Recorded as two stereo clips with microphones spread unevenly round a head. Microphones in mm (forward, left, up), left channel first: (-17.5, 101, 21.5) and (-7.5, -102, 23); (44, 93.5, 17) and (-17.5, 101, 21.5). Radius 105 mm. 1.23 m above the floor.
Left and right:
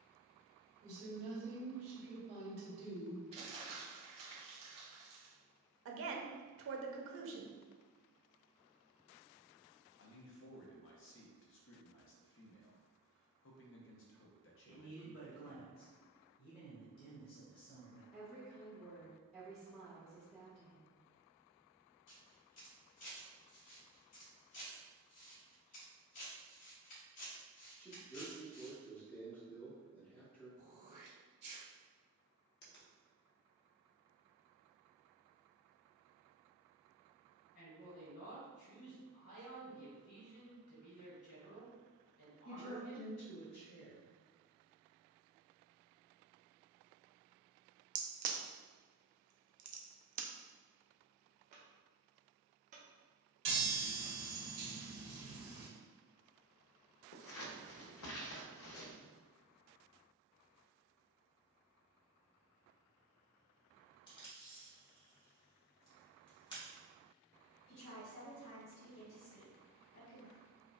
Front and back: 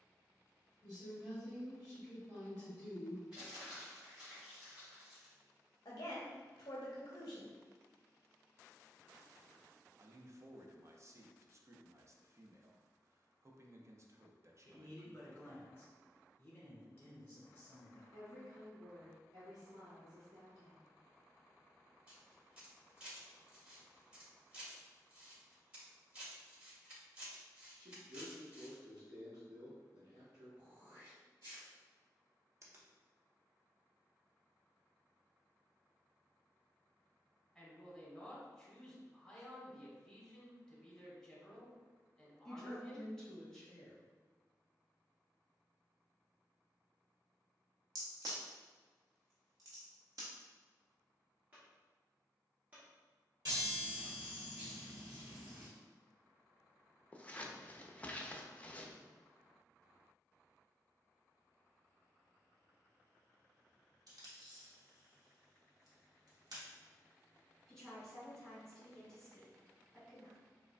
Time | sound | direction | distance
0.8 | a woman speaking | 130° right | 2.0 m
3.3 | crumpling | 125° right | 1.1 m
5.8 | a woman speaking | 60° right | 0.6 m
10.0 | a man speaking | 125° left | 0.7 m
14.7 | a man speaking | 60° left | 1.2 m
18.1 | a woman speaking | 170° right | 1.0 m
22.1 | a camera shutter | 100° left | 1.8 m
27.8 | a man speaking | 175° left | 1.0 m
30.6 | throat clearing | 140° right | 2.0 m
32.6 | a finger snap | 130° left | 0.9 m
37.5 | a man speaking | 75° left | 1.8 m
42.5 | a woman speaking | 75° left | 1.5 m
48.0 | a crack | 135° right | 0.5 m
51.5 | a clunk | 125° right | 0.7 m
53.5 | a chime | 120° right | 1.9 m
57.1 | scissors | 65° left | 0.6 m
64.1 | tape being pulled | 165° left | 1.1 m
67.7 | a woman speaking | 75° left | 1.8 m